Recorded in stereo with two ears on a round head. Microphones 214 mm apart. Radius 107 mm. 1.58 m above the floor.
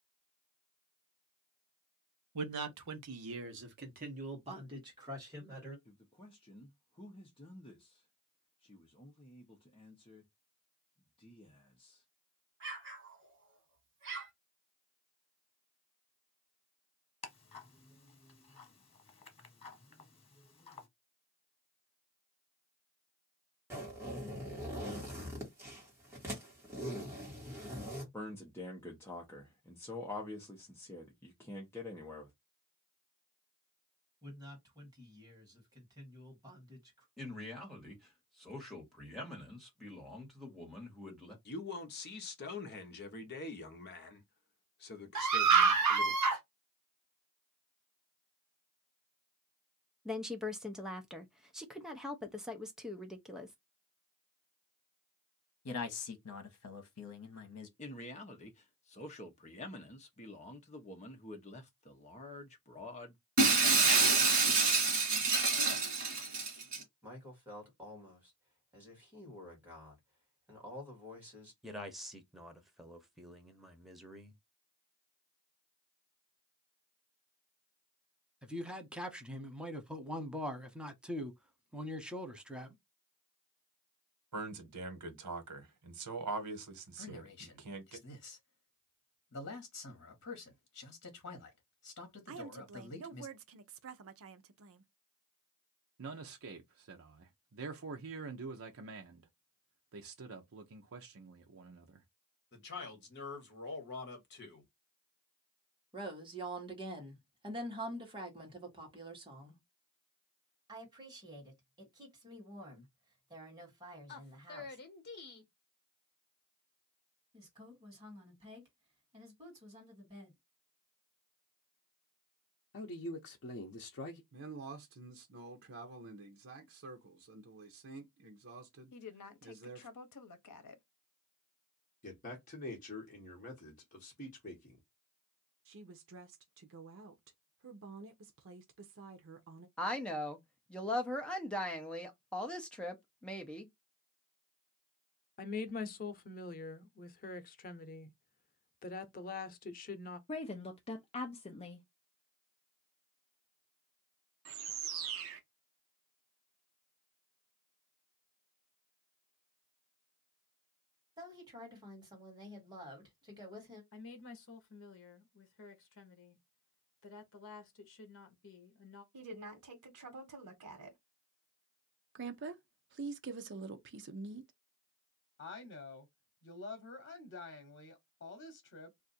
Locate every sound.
2.4 s a man speaking: 85° right, 0.9 m; by 5.8 s 10° right (ahead or behind), 1.8 m
5.8 s a man speaking: 25° left (ahead or behind), 0.9 m
12.6 s an explosion: 50° right (ahead or behind), 1.7 m
17.2 s ticking: 25° left (ahead or behind), 1.0 m
23.7 s a zipper: 10° right (ahead or behind), 1.5 m
28.1 s a man speaking: 10° left (ahead or behind), 0.9 m
34.2 s a man speaking: 15° right (ahead or behind), 1.9 m
37.2 s a man speaking: centre (ahead or behind), 1.5 m
41.5 s a man speaking: 45° left (ahead or behind), 0.9 m
45.1 s a scream: 80° right, 1.1 m
50.0 s a woman speaking: centre (ahead or behind), 0.6 m
55.6 s a man speaking: 65° left (ahead or behind), 1.1 m
57.8 s a man speaking: 30° left (ahead or behind), 0.9 m
63.4 s breaking glass: 35° right (ahead or behind), 1.7 m
67.0 s a man speaking: 5° right (ahead or behind), 1.8 m
71.6 s a man speaking: centre (ahead or behind), 0.6 m
78.4 s a man speaking: 5° right (ahead or behind), 0.7 m
84.3 s a man speaking: 80° right, 1.2 m
87.0 s a man speaking: 50° left (ahead or behind), 1.3 m
92.3 s a woman speaking: 60° right (ahead or behind), 0.6 m
96.0 s a man speaking: 60° right (ahead or behind), 0.6 m
102.5 s a man speaking: 45° left (ahead or behind), 1.4 m
105.9 s a woman speaking: 20° right (ahead or behind), 1.3 m
110.7 s a woman speaking: 15° right (ahead or behind), 1.8 m
114.1 s a woman speaking: 45° left (ahead or behind), 1.2 m
117.3 s a woman speaking: 15° right (ahead or behind), 1.9 m
122.7 s a man speaking: 50° left (ahead or behind), 0.6 m
124.3 s a man speaking: 55° right (ahead or behind), 0.7 m
128.9 s a woman speaking: 80° left, 0.8 m
132.0 s a man speaking: 35° left (ahead or behind), 1.2 m
135.7 s a woman speaking: 55° right (ahead or behind), 0.6 m
139.8 s a woman speaking: 5° left (ahead or behind), 0.6 m
145.4 s a woman speaking: 35° left (ahead or behind), 0.6 m
150.3 s a woman speaking: 25° left (ahead or behind), 0.5 m
154.4 s a bird: 60° right (ahead or behind), 0.6 m
161.2 s a woman speaking: 20° right (ahead or behind), 1.8 m
163.9 s a woman speaking: 55° left (ahead or behind), 1.0 m
169.1 s a woman speaking: 80° right, 1.2 m
172.2 s a woman speaking: 50° right (ahead or behind), 0.5 m
175.4 s a woman speaking: 50° left (ahead or behind), 0.8 m